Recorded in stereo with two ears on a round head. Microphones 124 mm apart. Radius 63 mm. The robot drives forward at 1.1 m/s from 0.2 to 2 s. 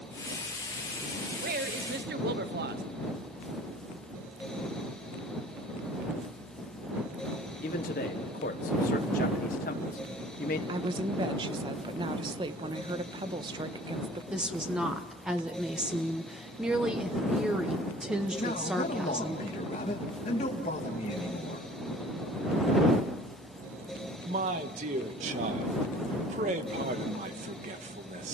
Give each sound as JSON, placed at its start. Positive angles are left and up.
{"t": 1.4, "sound": "a woman speaking", "side_deg": -60, "distance_m": 1.2}
{"t": 7.6, "sound": "a man speaking", "side_deg": 65, "distance_m": 1.4}
{"t": 10.7, "sound": "a woman speaking", "side_deg": -35, "distance_m": 1.1}
{"t": 14.3, "sound": "a woman speaking", "side_deg": -5, "distance_m": 1.1}
{"t": 18.4, "sound": "a man speaking", "side_deg": 55, "distance_m": 2.5}
{"t": 24.2, "sound": "a man speaking", "side_deg": -55, "distance_m": 1.5}